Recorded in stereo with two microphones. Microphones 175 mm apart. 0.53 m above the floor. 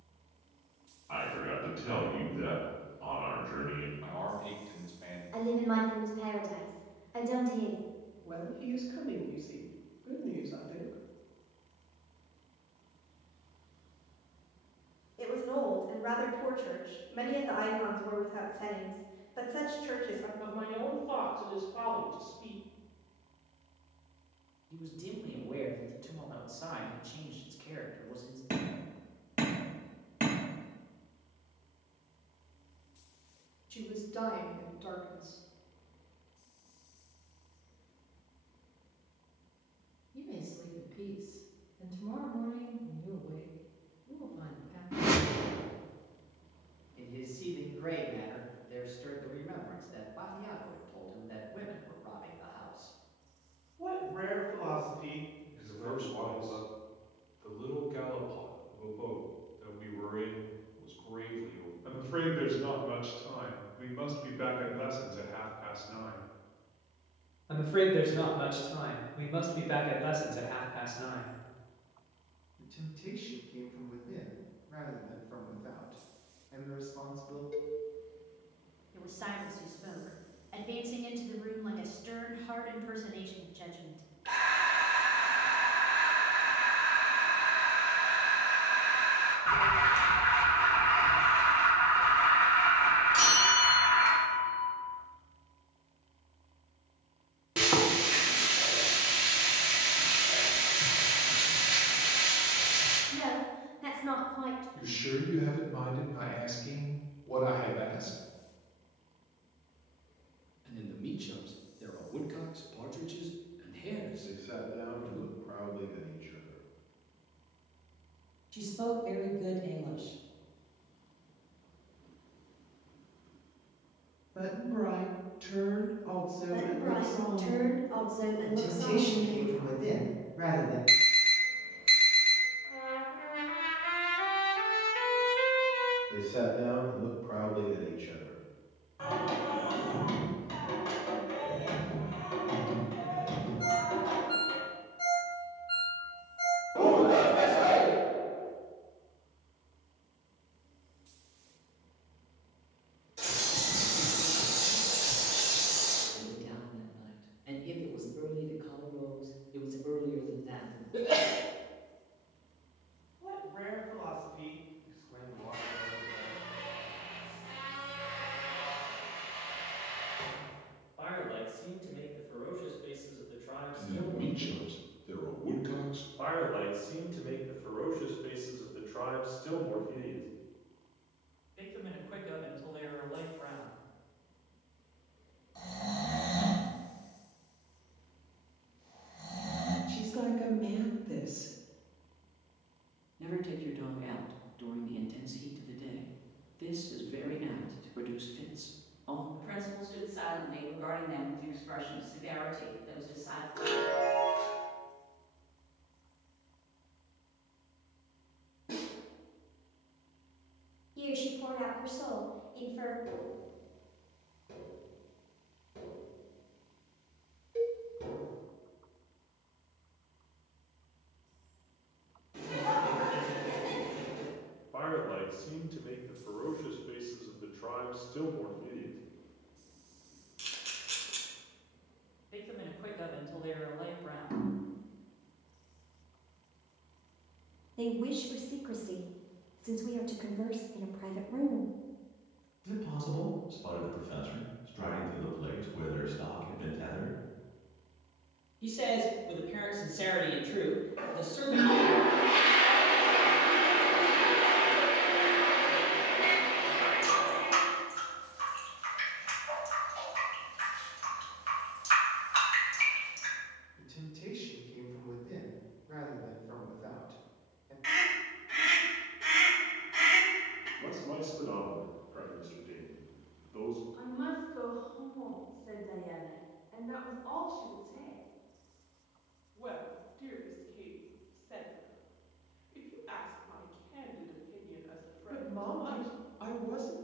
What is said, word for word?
I forgot to tell you that on our journey in R. Aitken's man. I live in Mindfulness Paradise. I don't hear you. Well, he is coming, you see. Good news, I hope. It was an old and rather poor church. Many of the icons were without settings, but such churches are. Of mine own thoughts it is folly to speak. He was dimly aware that the tumult outside had changed its character. Was his... She was dying in darkness. You may sleep in peace, and tomorrow morning, when you awake, you will find the path. In his seething gray manner, there stirred the remembrance that Batiago had told him that women were robbing the house. What rare philosophy! Because if there was one philosophy. The little gallipot of a boat that we were in was gravely over. I'm afraid there's not much time. We must be back at lessons at half past nine. I'm afraid there's not much time. We must be back at lessons at half past nine. The temptation came from within, rather than from without, and the responsibility... It was Cyrus who spoke, advancing into the room like a stern, hard impersonation of judgment. No, that's not quite... You're sure you haven't minded my asking what I have asked? And in the meat shops, there are woodcocks, partridges, and hares. They sat down and looked proudly at each other. She spoke very good English. Button Bright turned also Button and Bright looked solemn. turned also and the looked temptation solemnly. Came from within, rather than... They sat down and looked proudly at each other. Who's the best way? They were down that night, and if it was early to call a rose, it was earlier than that to... What rare philosophy! Exclaimed the watchman over the bed. Firelight seemed to make the ferocious faces of the tribes and still in the more meat shops, there are woodcocks. Firelight seemed to make the ferocious faces of the tribes still more hideous. Bake them in a quick oven until they are a light brown. She's like a mantis. Never take your dog out during the intense heat of the day. This is very apt to produce fits. All the principal stood silently, regarding them with an expression of severity that was decidedly... Here she poured out her soul in fervor. Firelight seemed to make the ferocious faces of the tribes still more hideous. Bake them in a quick oven until they are a light brown. They wish for secrecy, since we are to converse in a private room. Is it possible? Sputtered the professor, striding to the place where their stock had been tethered. He says, with apparent sincerity and truth, the servant... The temptation came from within, rather than from without. What's my speedometer? Cried Mister Damon. Those... I must go home, said Diana, and that was all she would say. Well, dearest Katie, said her brother, if you ask my candid opinion as a friend... But, Mom, I, I wasn't...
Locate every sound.
1.1 s a man speaking: 15° right (ahead or behind), 1.3 m
4.0 s a man speaking: 30° right (ahead or behind), 0.9 m
5.3 s a woman speaking: 15° right (ahead or behind), 0.9 m
8.2 s a woman speaking: 25° right (ahead or behind), 1.1 m
15.2 s a woman speaking: 20° left (ahead or behind), 0.8 m
20.4 s a woman speaking: 45° right (ahead or behind), 1.9 m
24.7 s a man speaking: 15° right (ahead or behind), 0.9 m
28.5 s hammering: 45° right (ahead or behind), 0.7 m
33.7 s a woman speaking: 10° left (ahead or behind), 1.0 m
40.1 s a woman speaking: 30° left (ahead or behind), 1.2 m
44.9 s a whoosh: 20° right (ahead or behind), 1.1 m
47.0 s a man speaking: 15° left (ahead or behind), 1.0 m
53.8 s a man speaking: 5° right (ahead or behind), 0.9 m
55.6 s a man speaking: 5° right (ahead or behind), 1.7 m
61.8 s a man speaking: 5° right (ahead or behind), 1.4 m
67.5 s a man speaking: 25° left (ahead or behind), 1.0 m
72.6 s a man speaking: 10° left (ahead or behind), 1.0 m
77.5 s a cowbell: centre (ahead or behind), 0.7 m
78.9 s a woman speaking: 10° right (ahead or behind), 0.8 m
84.2 s breathing: 70° right (ahead or behind), 0.7 m
89.5 s an alarm: 15° left (ahead or behind), 0.5 m
93.1 s a bell: 45° right (ahead or behind), 1.2 m
97.6 s frying: 5° right (ahead or behind), 0.9 m
103.1 s a woman speaking: 5° right (ahead or behind), 1.4 m
104.8 s a man speaking: 30° left (ahead or behind), 0.8 m
110.7 s a man speaking: centre (ahead or behind), 0.7 m
114.2 s a man speaking: 10° left (ahead or behind), 1.1 m
118.5 s a woman speaking: 20° right (ahead or behind), 1.3 m
124.3 s a woman speaking: 5° right (ahead or behind), 1.1 m
126.5 s a woman speaking: 30° right (ahead or behind), 1.4 m
128.4 s a man speaking: 40° right (ahead or behind), 2.0 m
130.9 s an alarm: 30° left (ahead or behind), 1.4 m
132.6 s a trumpet: 55° left (ahead or behind), 0.6 m
136.1 s a man speaking: 20° left (ahead or behind), 1.4 m
139.0 s singing: 20° left (ahead or behind), 1.3 m
143.6 s a ringtone: 25° left (ahead or behind), 0.5 m
146.8 s a shout: 20° left (ahead or behind), 0.9 m
153.2 s a bird: 35° right (ahead or behind), 1.4 m
156.1 s a man speaking: 45° right (ahead or behind), 1.0 m
160.9 s a sneeze: 20° right (ahead or behind), 1.0 m
163.2 s a man speaking: 25° left (ahead or behind), 1.4 m
165.3 s a squeak: 15° left (ahead or behind), 1.5 m
171.0 s a man speaking: 35° left (ahead or behind), 1.6 m
173.7 s a man speaking: 30° left (ahead or behind), 0.8 m
176.2 s a man speaking: 15° right (ahead or behind), 1.9 m
181.6 s a man speaking: centre (ahead or behind), 1.9 m
185.6 s snoring: 25° left (ahead or behind), 0.8 m
189.9 s a woman speaking: 10° right (ahead or behind), 0.9 m
193.2 s a man speaking: 35° right (ahead or behind), 0.7 m
199.3 s a woman speaking: 60° right (ahead or behind), 1.2 m
203.6 s a chime: 15° left (ahead or behind), 0.9 m
208.7 s a snare drum: 55° left (ahead or behind), 1.1 m
211.0 s a woman speaking: 25° left (ahead or behind), 1.0 m
213.1 s tapping: 65° right (ahead or behind), 0.9 m
217.6 s a cowbell: 5° right (ahead or behind), 0.5 m
222.3 s laughter: 45° right (ahead or behind), 1.4 m
224.7 s a man speaking: 25° left (ahead or behind), 0.7 m
230.4 s a camera shutter: 35° right (ahead or behind), 0.6 m
232.3 s a man speaking: 20° left (ahead or behind), 0.8 m
234.3 s knocking: 50° right (ahead or behind), 1.3 m
237.8 s a woman speaking: 25° right (ahead or behind), 0.7 m
242.6 s a man speaking: 35° left (ahead or behind), 1.6 m
248.6 s a man speaking: 30° left (ahead or behind), 1.1 m
251.0 s a toilet flushing: 30° left (ahead or behind), 1.1 m
256.8 s a running tap: 50° right (ahead or behind), 2.0 m
263.8 s a man speaking: 20° right (ahead or behind), 1.8 m
267.8 s a scream: centre (ahead or behind), 1.7 m
270.8 s a man speaking: 35° right (ahead or behind), 0.7 m
273.9 s a woman speaking: 10° left (ahead or behind), 2.0 m
279.6 s a woman speaking: 15° right (ahead or behind), 1.8 m
285.3 s a woman speaking: 15° left (ahead or behind), 0.9 m